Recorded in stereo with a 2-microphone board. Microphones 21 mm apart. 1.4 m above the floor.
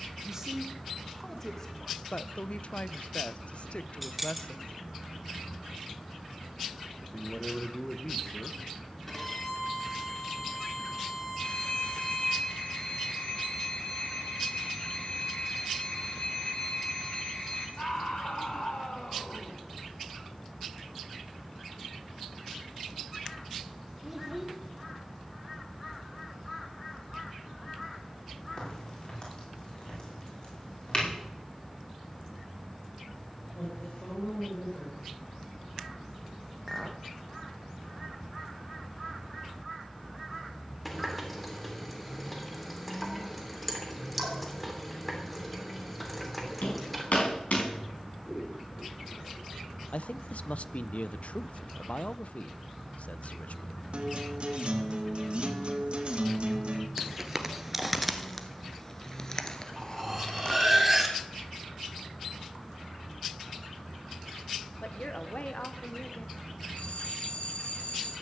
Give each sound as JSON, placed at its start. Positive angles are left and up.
{"t": 0.2, "sound": "a man speaking", "side_deg": -25, "distance_m": 2.0}
{"t": 2.1, "sound": "a woman speaking", "side_deg": 55, "distance_m": 0.5}
{"t": 4.0, "sound": "keys jangling", "side_deg": 0, "distance_m": 1.2}
{"t": 7.0, "sound": "a man speaking", "side_deg": 20, "distance_m": 1.2}
{"t": 9.1, "sound": "a violin", "side_deg": 10, "distance_m": 4.0}
{"t": 11.4, "sound": "a phone ringing", "side_deg": 55, "distance_m": 8.5}
{"t": 17.8, "sound": "a scream", "side_deg": 90, "distance_m": 8.0}
{"t": 24.0, "sound": "a child speaking", "side_deg": -10, "distance_m": 1.3}
{"t": 28.6, "sound": "a crack", "side_deg": 35, "distance_m": 5.0}
{"t": 33.5, "sound": "a woman speaking", "side_deg": 60, "distance_m": 6.0}
{"t": 36.7, "sound": "a clink", "side_deg": 0, "distance_m": 1.0}
{"t": 40.9, "sound": "a running tap", "side_deg": 0, "distance_m": 3.0}
{"t": 46.6, "sound": "hammering", "side_deg": 75, "distance_m": 5.0}
{"t": 48.3, "sound": "scissors", "side_deg": 45, "distance_m": 6.5}
{"t": 49.9, "sound": "a man speaking", "side_deg": 70, "distance_m": 0.6}
{"t": 53.9, "sound": "a guitar", "side_deg": -50, "distance_m": 1.7}
{"t": 57.0, "sound": "footsteps", "side_deg": -25, "distance_m": 1.7}
{"t": 59.8, "sound": "cutlery clinking", "side_deg": -10, "distance_m": 2.5}
{"t": 64.8, "sound": "a woman speaking", "side_deg": 65, "distance_m": 1.2}
{"t": 66.8, "sound": "a bell", "side_deg": 55, "distance_m": 3.0}